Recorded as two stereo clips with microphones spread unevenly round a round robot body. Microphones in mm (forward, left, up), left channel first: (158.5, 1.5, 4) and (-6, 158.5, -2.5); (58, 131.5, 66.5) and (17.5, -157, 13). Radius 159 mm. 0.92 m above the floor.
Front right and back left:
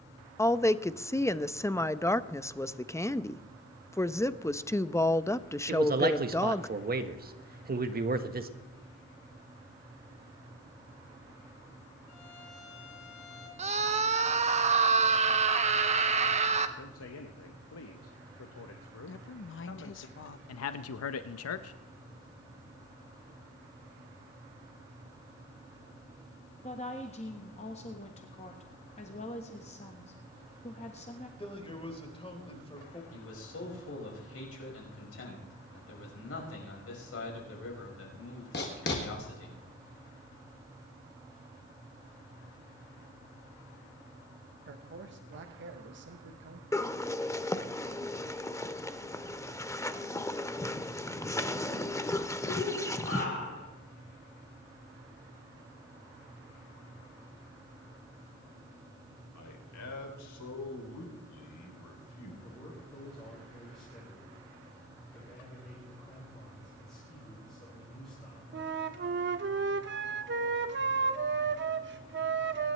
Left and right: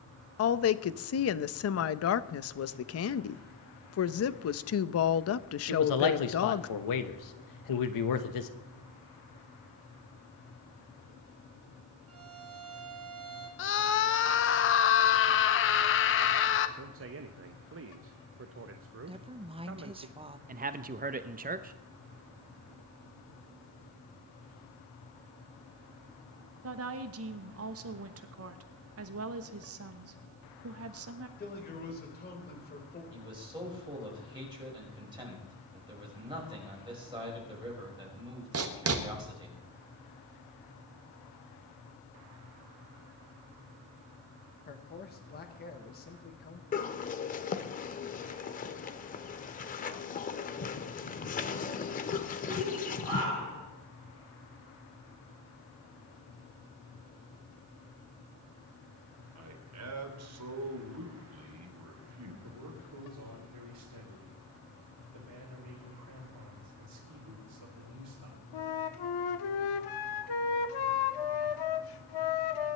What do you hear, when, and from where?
0.4 s a woman speaking: 35° left, 0.7 m
5.7 s a man speaking: 95° left, 1.3 m
12.1 s a violin: 55° right, 4 m
13.6 s a scream: 110° left, 0.8 m
16.8 s a man speaking: 65° right, 0.7 m
19.1 s a woman speaking: 40° right, 0.8 m
20.5 s a man speaking: 45° right, 0.7 m
26.6 s a woman speaking: 110° right, 1.2 m
31.4 s a man speaking: 20° left, 4 m
33.1 s a man speaking: 25° right, 5.5 m
38.5 s writing: 95° right, 1.6 m
44.7 s a man speaking: 145° left, 1.1 m
46.7 s a bird: 30° left, 0.8 m
52.5 s a shout: 20° right, 7 m
59.4 s a man speaking: 65° right, 3 m
62.4 s a man speaking: 115° right, 3 m
68.5 s a flute: 95° left, 1.0 m